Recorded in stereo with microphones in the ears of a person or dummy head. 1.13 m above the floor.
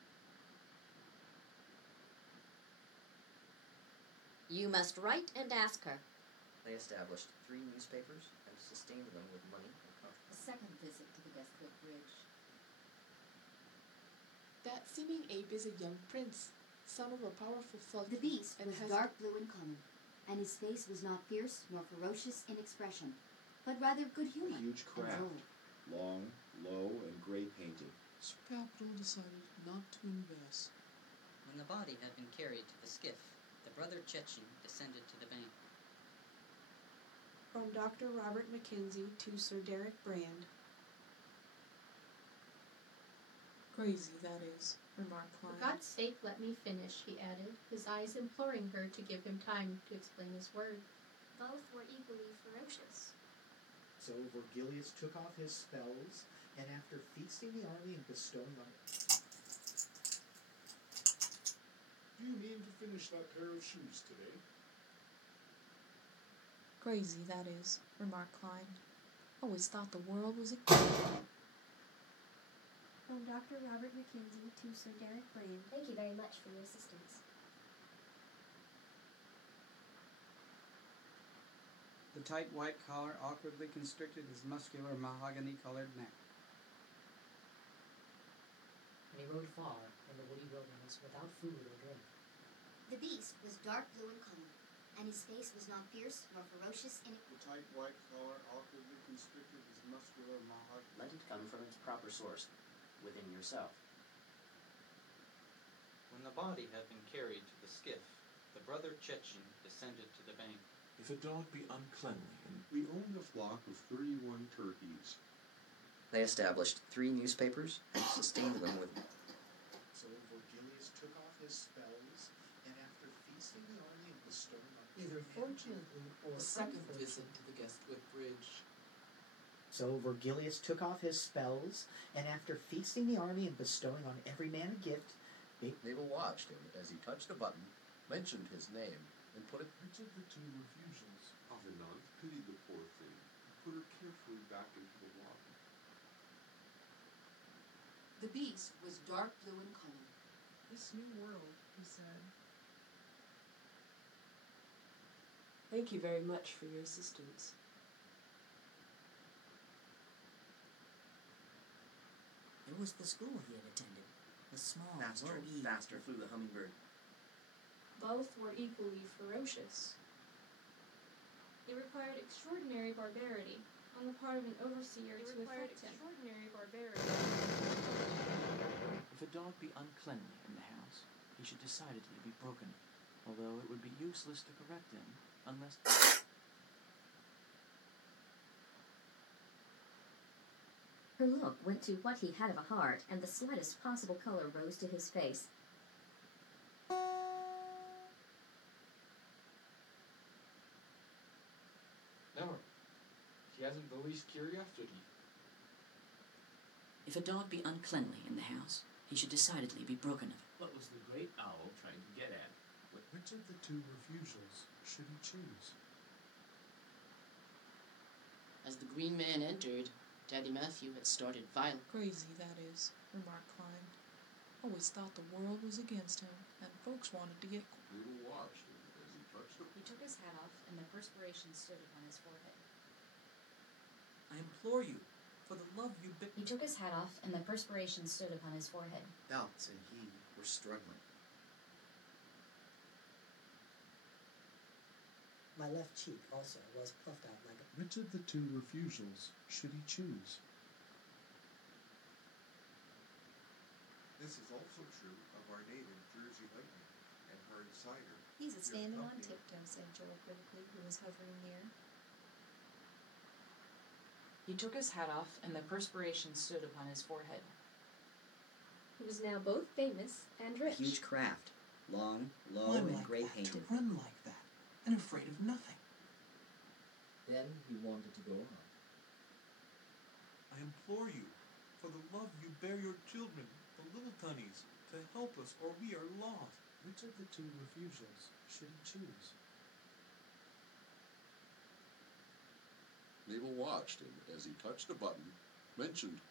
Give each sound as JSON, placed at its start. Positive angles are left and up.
{"t": 4.5, "sound": "a woman speaking", "side_deg": -25, "distance_m": 0.7}
{"t": 6.6, "sound": "a man speaking", "side_deg": -60, "distance_m": 1.1}
{"t": 10.3, "sound": "a woman speaking", "side_deg": -60, "distance_m": 0.9}
{"t": 14.6, "sound": "a woman speaking", "side_deg": -40, "distance_m": 0.8}
{"t": 18.1, "sound": "a woman speaking", "side_deg": 65, "distance_m": 1.2}
{"t": 24.4, "sound": "a man speaking", "side_deg": -30, "distance_m": 0.7}
{"t": 28.5, "sound": "a woman speaking", "side_deg": 70, "distance_m": 0.6}
{"t": 31.4, "sound": "a man speaking", "side_deg": 45, "distance_m": 0.6}
{"t": 37.5, "sound": "a woman speaking", "side_deg": -70, "distance_m": 1.3}
{"t": 43.7, "sound": "a woman speaking", "side_deg": 50, "distance_m": 0.9}
{"t": 45.5, "sound": "a woman speaking", "side_deg": -60, "distance_m": 1.6}
{"t": 51.3, "sound": "a woman speaking", "side_deg": -65, "distance_m": 1.3}
{"t": 54.0, "sound": "a man speaking", "side_deg": 50, "distance_m": 1.1}
{"t": 58.9, "sound": "chewing", "side_deg": -50, "distance_m": 2.0}
{"t": 62.2, "sound": "a man speaking", "side_deg": -60, "distance_m": 1.8}
{"t": 66.8, "sound": "a woman speaking", "side_deg": -25, "distance_m": 0.5}
{"t": 70.7, "sound": "a door slam", "side_deg": -20, "distance_m": 1.2}
{"t": 73.1, "sound": "a woman speaking", "side_deg": 70, "distance_m": 1.1}
{"t": 75.7, "sound": "a woman speaking", "side_deg": 35, "distance_m": 1.5}
{"t": 82.1, "sound": "a man speaking", "side_deg": 5, "distance_m": 0.6}
{"t": 89.1, "sound": "a man speaking", "side_deg": -30, "distance_m": 1.5}
{"t": 92.9, "sound": "a woman speaking", "side_deg": -65, "distance_m": 2.0}
{"t": 97.3, "sound": "a man speaking", "side_deg": -75, "distance_m": 1.7}
{"t": 100.9, "sound": "a man speaking", "side_deg": 25, "distance_m": 1.2}
{"t": 106.1, "sound": "a man speaking", "side_deg": 10, "distance_m": 1.3}
{"t": 111.0, "sound": "a man speaking", "side_deg": -35, "distance_m": 0.8}
{"t": 112.7, "sound": "a man speaking", "side_deg": -80, "distance_m": 1.4}
{"t": 116.1, "sound": "a man speaking", "side_deg": -70, "distance_m": 0.8}
{"t": 117.9, "sound": "a cough", "side_deg": -75, "distance_m": 1.7}
{"t": 119.9, "sound": "a man speaking", "side_deg": -70, "distance_m": 2.0}
{"t": 125.0, "sound": "a woman speaking", "side_deg": -50, "distance_m": 1.7}
{"t": 126.4, "sound": "a woman speaking", "side_deg": -80, "distance_m": 1.9}
{"t": 129.7, "sound": "a man speaking", "side_deg": 35, "distance_m": 0.6}
{"t": 135.8, "sound": "a man speaking", "side_deg": -15, "distance_m": 0.9}
{"t": 139.8, "sound": "a man speaking", "side_deg": 0, "distance_m": 1.4}
{"t": 141.5, "sound": "a man speaking", "side_deg": -40, "distance_m": 1.0}
{"t": 148.2, "sound": "a woman speaking", "side_deg": -80, "distance_m": 1.9}
{"t": 150.7, "sound": "a woman speaking", "side_deg": -85, "distance_m": 2.5}
{"t": 155.7, "sound": "a woman speaking", "side_deg": -30, "distance_m": 1.1}
{"t": 162.7, "sound": "a man speaking", "side_deg": -60, "distance_m": 0.7}
{"t": 165.0, "sound": "a man speaking", "side_deg": -60, "distance_m": 1.0}
{"t": 168.0, "sound": "a woman speaking", "side_deg": -75, "distance_m": 2.0}
{"t": 171.7, "sound": "a woman speaking", "side_deg": -60, "distance_m": 1.4}
{"t": 175.2, "sound": "a woman speaking", "side_deg": 0, "distance_m": 1.3}
{"t": 176.9, "sound": "an explosion", "side_deg": 55, "distance_m": 1.2}
{"t": 179.1, "sound": "a man speaking", "side_deg": 0, "distance_m": 0.5}
{"t": 185.8, "sound": "crushing", "side_deg": -65, "distance_m": 1.7}
{"t": 191.2, "sound": "a woman speaking", "side_deg": 65, "distance_m": 0.6}
{"t": 196.9, "sound": "a guitar", "side_deg": 25, "distance_m": 0.5}
{"t": 202.3, "sound": "a man speaking", "side_deg": 30, "distance_m": 1.3}
{"t": 207.1, "sound": "a man speaking", "side_deg": -45, "distance_m": 0.8}
{"t": 210.6, "sound": "a man speaking", "side_deg": -60, "distance_m": 1.7}
{"t": 213.1, "sound": "a man speaking", "side_deg": 55, "distance_m": 1.1}
{"t": 218.6, "sound": "a woman speaking", "side_deg": -50, "distance_m": 0.8}
{"t": 221.9, "sound": "a woman speaking", "side_deg": -50, "distance_m": 0.6}
{"t": 227.9, "sound": "a man speaking", "side_deg": 40, "distance_m": 1.1}
{"t": 229.8, "sound": "a woman speaking", "side_deg": -30, "distance_m": 1.1}
{"t": 234.3, "sound": "a man speaking", "side_deg": -50, "distance_m": 0.7}
{"t": 236.4, "sound": "a woman speaking", "side_deg": 35, "distance_m": 1.5}
{"t": 239.3, "sound": "a man speaking", "side_deg": -60, "distance_m": 1.0}
{"t": 245.6, "sound": "a man speaking", "side_deg": 60, "distance_m": 1.1}
{"t": 247.7, "sound": "a man speaking", "side_deg": 40, "distance_m": 0.5}
{"t": 254.2, "sound": "a man speaking", "side_deg": 55, "distance_m": 1.2}
{"t": 258.4, "sound": "a woman speaking", "side_deg": -85, "distance_m": 1.0}
{"t": 264.5, "sound": "a woman speaking", "side_deg": -5, "distance_m": 1.1}
{"t": 269.0, "sound": "a woman speaking", "side_deg": 30, "distance_m": 1.2}
{"t": 270.6, "sound": "a man speaking", "side_deg": 55, "distance_m": 0.7}
{"t": 272.6, "sound": "a woman speaking", "side_deg": -65, "distance_m": 1.8}
{"t": 277.3, "sound": "a man speaking", "side_deg": -70, "distance_m": 2.5}
{"t": 280.5, "sound": "a man speaking", "side_deg": 55, "distance_m": 0.7}
{"t": 286.8, "sound": "a man speaking", "side_deg": -25, "distance_m": 1.0}
{"t": 293.3, "sound": "a man speaking", "side_deg": -30, "distance_m": 0.7}